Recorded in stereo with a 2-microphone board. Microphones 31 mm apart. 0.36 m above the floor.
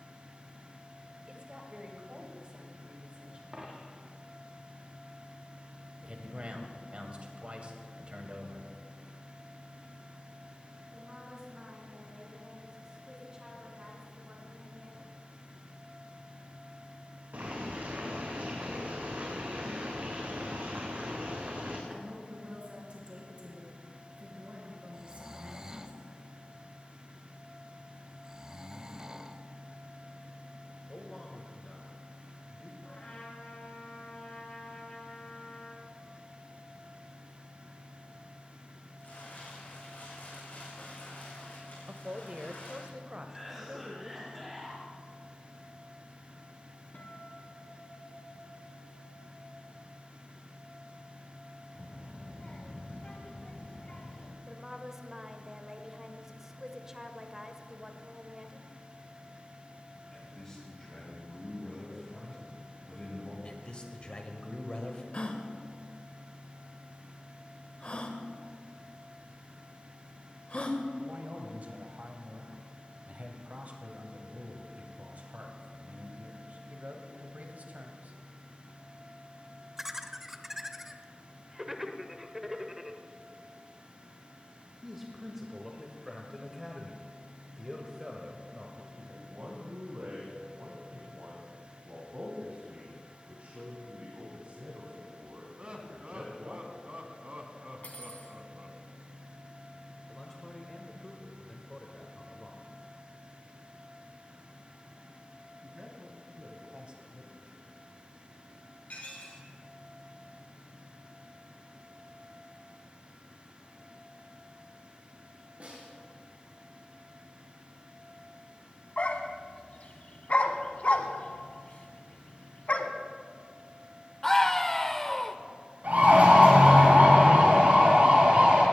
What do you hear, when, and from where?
1.3 s a woman speaking: 40° right (ahead or behind), 2 m; by 3.4 s 35° right (ahead or behind), 3 m
3.5 s a dropped coin: 20° right (ahead or behind), 3.5 m
6.0 s a man speaking: 40° right (ahead or behind), 2.5 m
10.9 s a woman speaking: 25° right (ahead or behind), 3 m
17.3 s boiling: 75° right (ahead or behind), 4 m
21.9 s a woman speaking: 40° right (ahead or behind), 5.5 m
24.9 s snoring: 25° right (ahead or behind), 0.8 m
30.9 s a man speaking: 20° left (ahead or behind), 1.6 m
32.8 s a trumpet: 35° left (ahead or behind), 3 m
39.0 s crumpling: 60° left (ahead or behind), 6.5 m
41.9 s a woman speaking: 45° right (ahead or behind), 1.1 m
43.3 s a cough: 5° right (ahead or behind), 7.5 m
46.9 s a guitar: 70° left (ahead or behind), 3.5 m
51.8 s a child speaking: 30° left (ahead or behind), 1.6 m
54.5 s a woman speaking: 15° right (ahead or behind), 1.1 m
60.1 s a man speaking: 20° left (ahead or behind), 6 m
63.5 s a man speaking: 35° left (ahead or behind), 1.9 m
65.1 s a gasp: 40° left (ahead or behind), 1.4 m
71.0 s a man speaking: 55° right (ahead or behind), 2 m
76.7 s a man speaking: 60° right (ahead or behind), 1.8 m
79.8 s laughter: 10° right (ahead or behind), 1.1 m
84.8 s a man speaking: 10° right (ahead or behind), 1.4 m
88.9 s a man speaking: 60° right (ahead or behind), 3 m
95.6 s laughter: 40° right (ahead or behind), 2.5 m
97.8 s cutlery clinking: 55° left (ahead or behind), 2 m
100.1 s a man speaking: 15° left (ahead or behind), 1.4 m
105.6 s a man speaking: 40° right (ahead or behind), 2.5 m
108.9 s dishes clattering: 50° left (ahead or behind), 3.5 m
115.6 s a snare drum: 45° right (ahead or behind), 5.5 m
119.0 s a dog barking: 45° left (ahead or behind), 1.1 m
124.2 s a scream: 10° left (ahead or behind), 0.9 m
125.8 s a siren: 65° right (ahead or behind), 6 m; by 128.6 s 45° right (ahead or behind), 5.5 m